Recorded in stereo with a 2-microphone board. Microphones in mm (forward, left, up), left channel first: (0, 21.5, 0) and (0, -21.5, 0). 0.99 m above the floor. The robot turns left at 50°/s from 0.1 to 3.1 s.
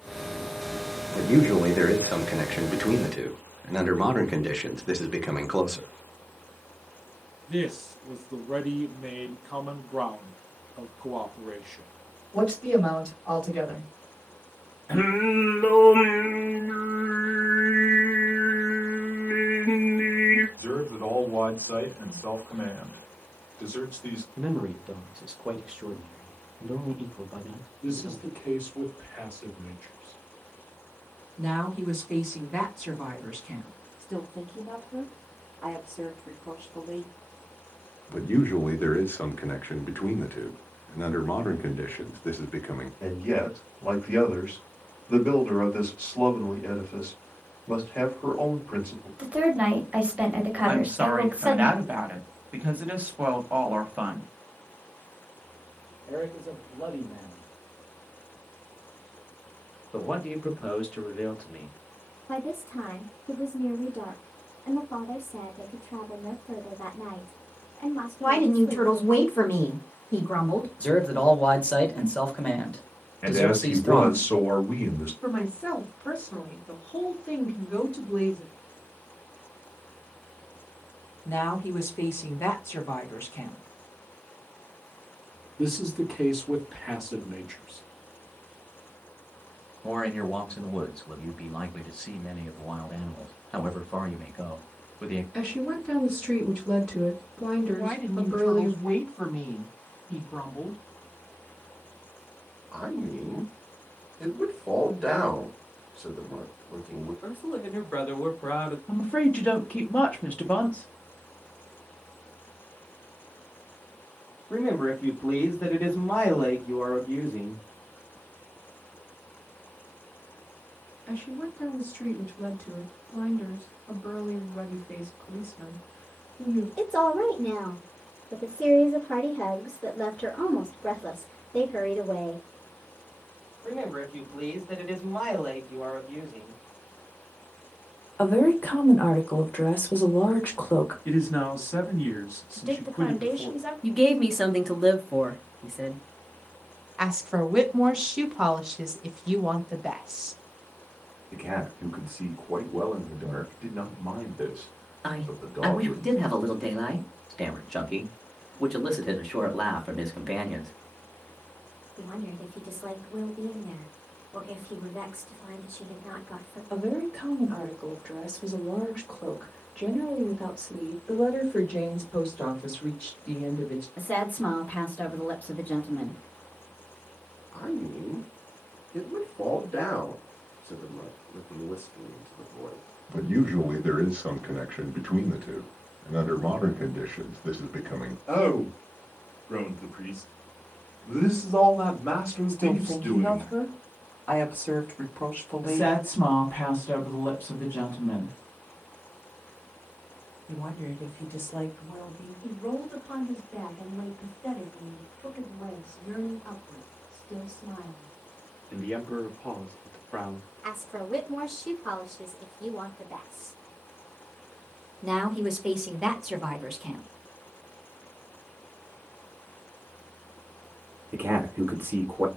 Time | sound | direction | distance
1.1 | a man speaking | 90° left | 0.6 m
7.5 | a man speaking | centre (ahead or behind) | 0.7 m
12.3 | a man speaking | 25° left (ahead or behind) | 2.5 m
14.9 | singing | 60° left (ahead or behind) | 1.4 m
20.6 | a man speaking | 35° left (ahead or behind) | 1.8 m
24.4 | a man speaking | 15° right (ahead or behind) | 0.6 m
27.8 | a man speaking | 40° left (ahead or behind) | 2 m
31.4 | a woman speaking | 15° left (ahead or behind) | 2 m
34.0 | a woman speaking | 35° left (ahead or behind) | 1.4 m
38.1 | a man speaking | 50° left (ahead or behind) | 0.6 m
43.0 | a man speaking | 30° left (ahead or behind) | 2.5 m
49.2 | a woman speaking | 30° right (ahead or behind) | 0.8 m
50.7 | a woman speaking | 30° right (ahead or behind) | 0.8 m
56.1 | a man speaking | 50° left (ahead or behind) | 1.6 m
59.9 | a man speaking | 25° left (ahead or behind) | 0.8 m
62.3 | a woman speaking | 65° left (ahead or behind) | 1.5 m
68.2 | a woman speaking | 65° left (ahead or behind) | 1.1 m
70.8 | a man speaking | 30° left (ahead or behind) | 0.7 m
73.2 | a man speaking | 55° left (ahead or behind) | 1.3 m
75.2 | a woman speaking | 30° left (ahead or behind) | 1.6 m
81.2 | a woman speaking | 65° left (ahead or behind) | 0.8 m
85.6 | a man speaking | 10° left (ahead or behind) | 1.6 m
89.8 | a man speaking | 15° left (ahead or behind) | 0.7 m
95.3 | a woman speaking | 15° left (ahead or behind) | 2 m
97.8 | a woman speaking | 30° left (ahead or behind) | 1.0 m
102.7 | a man speaking | 5° left (ahead or behind) | 1.2 m
107.2 | a man speaking | 45° left (ahead or behind) | 0.8 m
108.9 | a woman speaking | 30° left (ahead or behind) | 0.8 m
114.5 | a man speaking | 35° left (ahead or behind) | 1.3 m
121.1 | a woman speaking | 50° left (ahead or behind) | 2 m
126.8 | a woman speaking | 15° left (ahead or behind) | 1.9 m
133.6 | a man speaking | 20° left (ahead or behind) | 2 m
138.2 | a woman speaking | 40° left (ahead or behind) | 0.8 m
141.1 | a man speaking | 75° left (ahead or behind) | 1.2 m
142.5 | a woman speaking | 10° right (ahead or behind) | 0.9 m
143.8 | a woman speaking | 5° left (ahead or behind) | 0.6 m
147.0 | a woman speaking | 15° right (ahead or behind) | 0.6 m
151.3 | a man speaking | 5° left (ahead or behind) | 1.0 m
155.0 | a man speaking | 10° left (ahead or behind) | 0.9 m
162.0 | a woman speaking | 50° left (ahead or behind) | 1.9 m
166.7 | a woman speaking | 15° left (ahead or behind) | 1.6 m
171.1 | a woman speaking | 30° left (ahead or behind) | 2.5 m
174.0 | a woman speaking | 40° left (ahead or behind) | 1.0 m
177.5 | a man speaking | 60° left (ahead or behind) | 1.6 m
183.1 | a man speaking | 20° right (ahead or behind) | 0.6 m
188.3 | a man speaking | 20° left (ahead or behind) | 1.5 m
192.5 | a woman speaking | 45° left (ahead or behind) | 1.3 m
195.6 | a woman speaking | 55° left (ahead or behind) | 1.3 m
200.5 | a woman speaking | 50° left (ahead or behind) | 1.2 m
202.4 | a woman speaking | 25° left (ahead or behind) | 2 m
208.7 | a man speaking | 30° left (ahead or behind) | 1.1 m
210.6 | a woman speaking | 10° left (ahead or behind) | 1.5 m
215.0 | a woman speaking | 10° right (ahead or behind) | 0.8 m
221.1 | a man speaking | 45° right (ahead or behind) | 0.7 m